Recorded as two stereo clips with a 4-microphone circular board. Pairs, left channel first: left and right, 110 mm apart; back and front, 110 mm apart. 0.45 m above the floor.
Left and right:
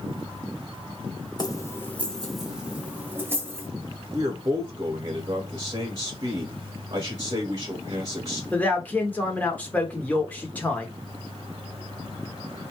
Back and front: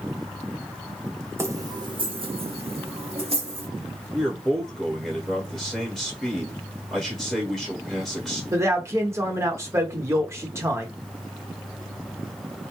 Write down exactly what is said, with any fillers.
We are both going at about the same speed. I should say we shall pass ex- Without kind, I'm an outspoken Yorkshire type.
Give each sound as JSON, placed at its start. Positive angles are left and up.
{"t": 1.4, "sound": "keys jangling", "azimuth_deg": 55, "distance_m": 0.6}
{"t": 4.1, "sound": "a man speaking", "azimuth_deg": -85, "distance_m": 0.9}
{"t": 8.5, "sound": "a man speaking", "azimuth_deg": 30, "distance_m": 0.8}